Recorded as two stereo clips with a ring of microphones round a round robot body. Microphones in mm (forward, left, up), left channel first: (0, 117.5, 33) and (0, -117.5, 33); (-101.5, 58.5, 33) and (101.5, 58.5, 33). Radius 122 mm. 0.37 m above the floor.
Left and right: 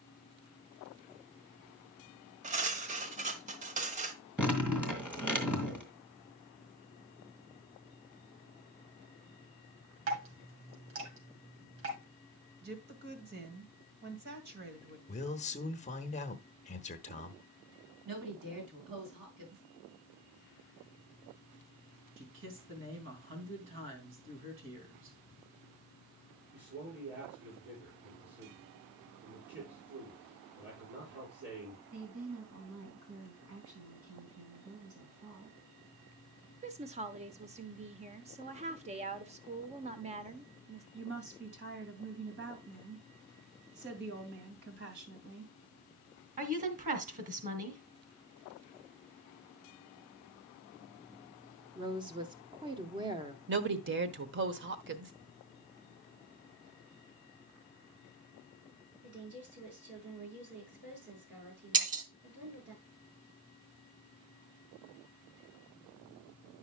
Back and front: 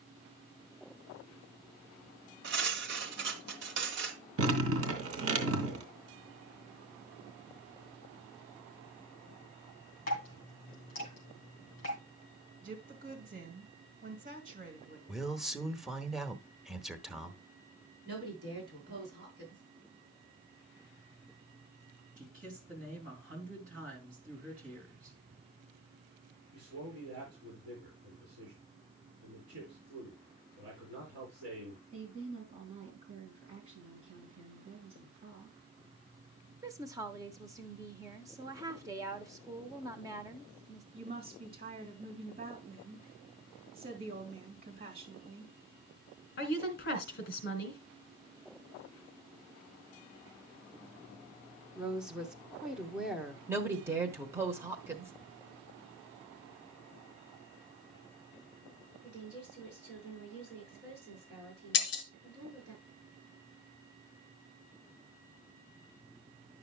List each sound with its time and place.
2.4 s cutlery clinking: 30° right, 1.2 m
4.4 s dripping: 5° right, 2 m
10.1 s dripping: 125° right, 3.5 m
12.6 s a woman speaking: 50° right, 1.9 m
15.1 s a man speaking: 85° left, 0.9 m
18.1 s a woman speaking: 50° right, 6 m
22.2 s a man speaking: 55° right, 3.5 m
26.5 s a man speaking: 45° right, 6 m
31.9 s a woman speaking: 65° right, 3.5 m
36.6 s a woman speaking: 60° right, 0.9 m
40.9 s a woman speaking: 50° right, 3 m
46.4 s a woman speaking: 140° right, 1.8 m
51.8 s a woman speaking: 80° right, 1.0 m
53.5 s a woman speaking: 75° right, 1.2 m
59.0 s a woman speaking: 50° right, 7 m
61.7 s breaking glass: 145° right, 1.7 m